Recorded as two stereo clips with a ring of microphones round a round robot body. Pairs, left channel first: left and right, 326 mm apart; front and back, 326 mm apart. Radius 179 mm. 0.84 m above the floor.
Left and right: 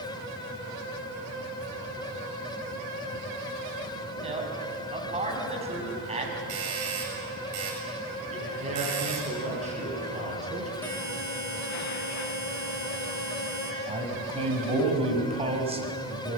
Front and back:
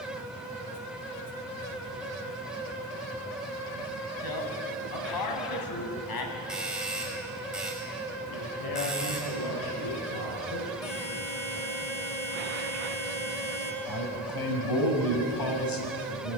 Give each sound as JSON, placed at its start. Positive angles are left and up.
{"t": 4.2, "sound": "a man speaking", "azimuth_deg": -20, "distance_m": 7.0}
{"t": 6.5, "sound": "a doorbell", "azimuth_deg": -90, "distance_m": 7.0}
{"t": 8.3, "sound": "a man speaking", "azimuth_deg": -20, "distance_m": 9.5}
{"t": 10.8, "sound": "a buzzer", "azimuth_deg": 5, "distance_m": 6.0}
{"t": 13.9, "sound": "a man speaking", "azimuth_deg": -15, "distance_m": 6.5}